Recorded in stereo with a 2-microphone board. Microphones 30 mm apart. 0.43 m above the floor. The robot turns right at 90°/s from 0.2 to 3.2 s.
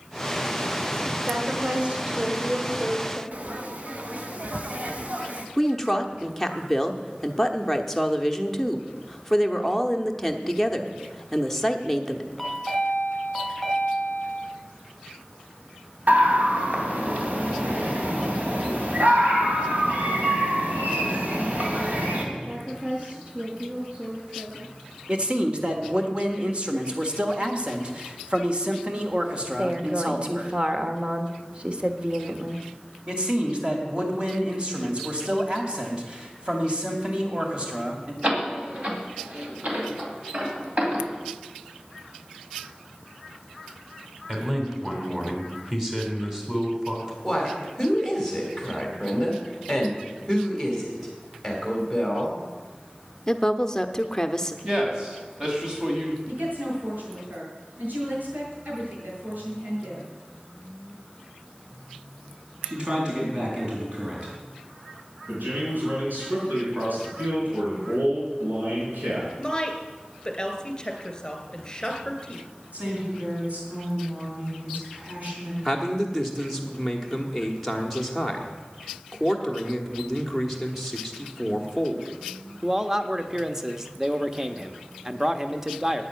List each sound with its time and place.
1.3 s a woman speaking: 155° right, 1.6 m; by 3.2 s 20° left, 1.6 m
3.3 s frying: 45° right (ahead or behind), 1.3 m
5.6 s a woman speaking: 5° left (ahead or behind), 1.0 m
12.4 s a chime: 5° left (ahead or behind), 2.5 m
16.1 s a scream: 60° right (ahead or behind), 3 m
22.4 s a woman speaking: 45° right (ahead or behind), 6.5 m
25.1 s a man speaking: 35° right (ahead or behind), 1.5 m
29.6 s a woman speaking: 35° right (ahead or behind), 1.1 m
33.1 s a man speaking: 30° right (ahead or behind), 2.5 m
38.2 s a door slam: 40° right (ahead or behind), 2.5 m
44.3 s a man speaking: 15° right (ahead or behind), 3 m
47.2 s a woman speaking: 10° right (ahead or behind), 2.5 m
53.3 s a woman speaking: 15° left (ahead or behind), 0.8 m
54.6 s a man speaking: 30° right (ahead or behind), 3.5 m
56.3 s a woman speaking: 75° right (ahead or behind), 6 m
62.6 s a man speaking: 35° right (ahead or behind), 6.5 m
65.3 s a man speaking: 75° right (ahead or behind), 5.5 m
69.4 s a woman speaking: 20° left (ahead or behind), 2 m
72.7 s a woman speaking: 50° right (ahead or behind), 5.5 m
75.7 s a man speaking: 5° right (ahead or behind), 1.4 m
82.6 s a man speaking: 15° right (ahead or behind), 0.8 m